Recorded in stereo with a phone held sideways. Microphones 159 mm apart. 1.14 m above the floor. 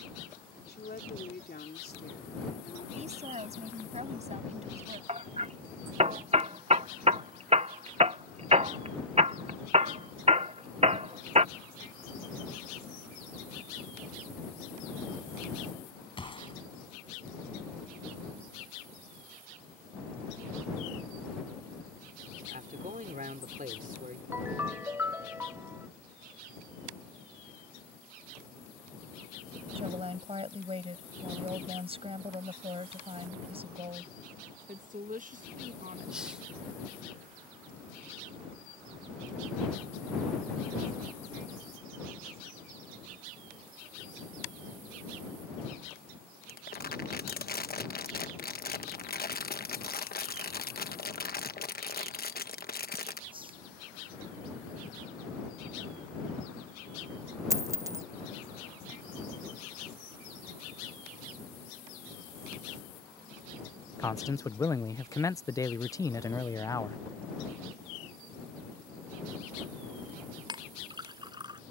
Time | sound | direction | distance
0.7 | a woman speaking | 85° left | ?
3.0 | a woman speaking | 45° right (ahead or behind) | ?
5.1 | hammering | 40° right (ahead or behind) | ?
16.2 | a gunshot | 35° left (ahead or behind) | ?
22.5 | a man speaking | 60° right (ahead or behind) | ?
24.3 | a ringtone | 15° right (ahead or behind) | ?
29.8 | a woman speaking | 40° right (ahead or behind) | ?
34.7 | a woman speaking | 55° right (ahead or behind) | ?
36.1 | a hiss | 5° right (ahead or behind) | ?
46.5 | crumpling | 75° left (ahead or behind) | ?
53.3 | a hiss | 35° right (ahead or behind) | ?
57.5 | a dropped coin | 20° right (ahead or behind) | ?
64.0 | a man speaking | 20° left (ahead or behind) | ?
70.5 | a clink | 30° right (ahead or behind) | ?